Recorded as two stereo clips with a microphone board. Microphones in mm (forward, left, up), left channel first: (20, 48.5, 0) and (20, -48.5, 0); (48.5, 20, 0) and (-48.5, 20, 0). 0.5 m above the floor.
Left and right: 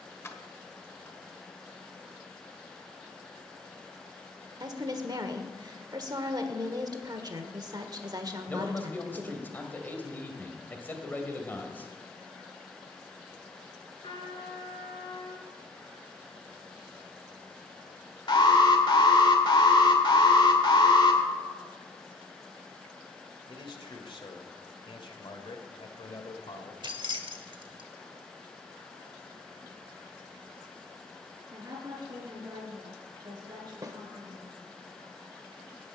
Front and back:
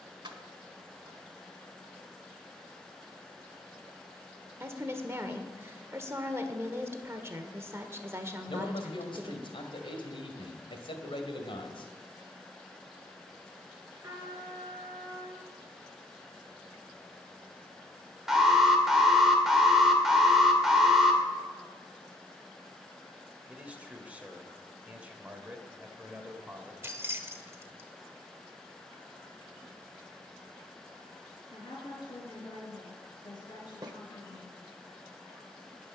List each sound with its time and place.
0.2 s keys jangling: 150° left, 1.2 m
4.6 s a woman speaking: 120° right, 1.2 m
8.5 s a man speaking: 20° left, 1.9 m
14.0 s a trumpet: 125° left, 2.5 m
18.3 s an alarm: 95° left, 1.7 m
23.5 s a man speaking: 105° left, 1.7 m
26.8 s keys jangling: 120° right, 0.9 m
31.5 s a woman speaking: 45° right, 6 m
33.8 s a snare drum: 135° right, 0.9 m